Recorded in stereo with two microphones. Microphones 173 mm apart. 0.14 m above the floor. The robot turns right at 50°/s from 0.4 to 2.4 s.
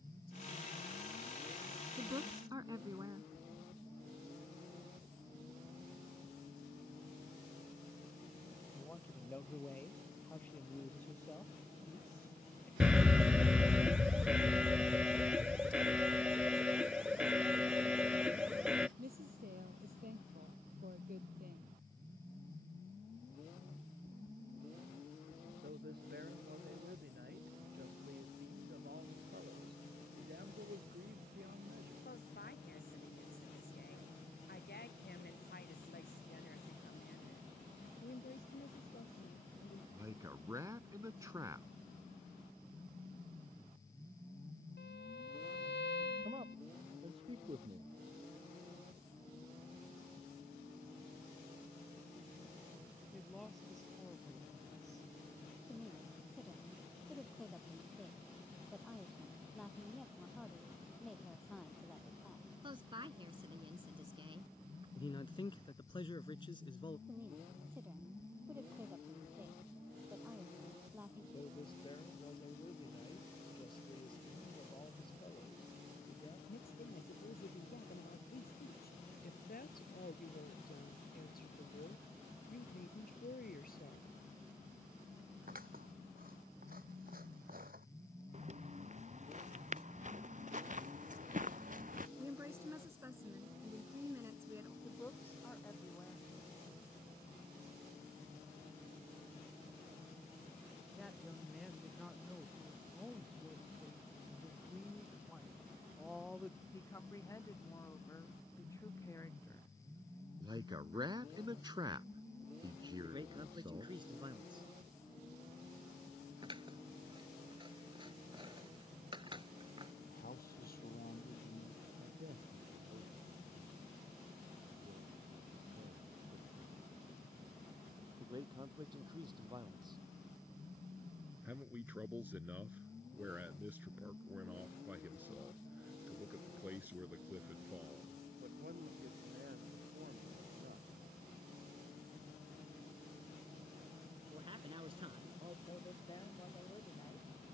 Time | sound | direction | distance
2.0 | a woman speaking | 25° right (ahead or behind) | ?
8.8 | a man speaking | 10° left (ahead or behind) | ?
12.8 | an alarm | 5° right (ahead or behind) | ?
19.0 | a woman speaking | 60° right (ahead or behind) | ?
25.6 | a man speaking | 75° right (ahead or behind) | ?
32.0 | a woman speaking | 70° left (ahead or behind) | ?
38.0 | a woman speaking | 65° left (ahead or behind) | ?
39.9 | a man speaking | 20° right (ahead or behind) | ?
44.8 | a violin | 80° left | ?
46.2 | a man speaking | 35° right (ahead or behind) | ?
53.1 | a woman speaking | centre (ahead or behind) | ?
55.7 | a woman speaking | centre (ahead or behind) | ?
62.6 | a woman speaking | 30° right (ahead or behind) | ?
65.0 | a man speaking | 30° left (ahead or behind) | ?
67.1 | a woman speaking | 10° right (ahead or behind) | ?
71.3 | a man speaking | 30° left (ahead or behind) | ?
76.5 | a man speaking | 65° left (ahead or behind) | ?
79.2 | a woman speaking | 60° left (ahead or behind) | ?
85.5 | scissors | 60° right (ahead or behind) | ?
88.3 | footsteps | 40° right (ahead or behind) | ?
92.2 | a woman speaking | 15° right (ahead or behind) | ?
94.8 | a woman speaking | 10° left (ahead or behind) | ?
101.0 | a woman speaking | centre (ahead or behind) | ?
106.7 | a woman speaking | 20° left (ahead or behind) | ?
110.4 | a man speaking | 25° right (ahead or behind) | ?
113.0 | a man speaking | 25° right (ahead or behind) | ?
116.4 | scissors | 30° right (ahead or behind) | ?
120.1 | a man speaking | 60° left (ahead or behind) | ?
122.0 | a man speaking | 70° right (ahead or behind) | ?
128.2 | a man speaking | 25° right (ahead or behind) | ?
131.4 | a man speaking | 10° right (ahead or behind) | ?
138.4 | a man speaking | 70° right (ahead or behind) | ?
144.2 | a man speaking | 30° right (ahead or behind) | ?
145.7 | a man speaking | 25° left (ahead or behind) | ?